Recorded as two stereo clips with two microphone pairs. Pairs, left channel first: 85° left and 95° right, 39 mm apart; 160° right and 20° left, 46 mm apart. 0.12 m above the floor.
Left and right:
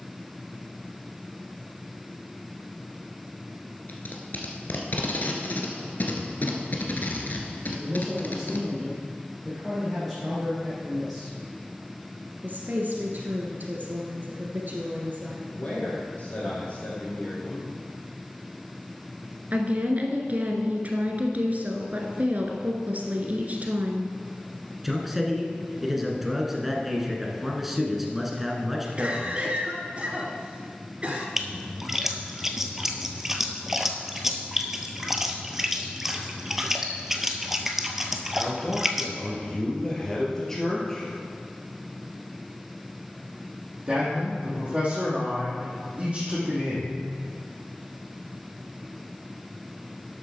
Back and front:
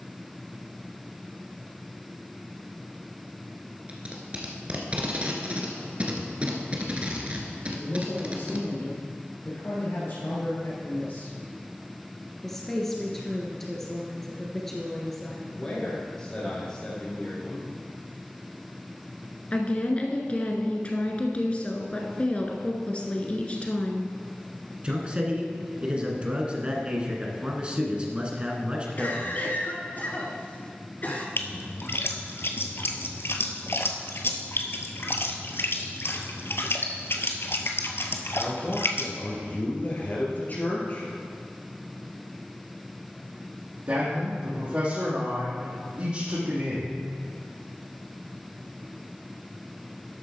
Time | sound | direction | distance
3.9 | tape being pulled | 70° left | 1.6 m
7.8 | a man speaking | 170° left | 3.5 m
12.4 | a woman speaking | 80° right | 2.5 m
15.5 | a man speaking | 125° left | 4 m
19.5 | a woman speaking | 110° right | 1.7 m
24.8 | a man speaking | 20° right | 1.9 m
29.0 | a cough | 135° right | 1.7 m
31.4 | a splash | 175° right | 1.0 m
38.3 | a man speaking | 160° left | 3 m
43.9 | a man speaking | 30° right | 4 m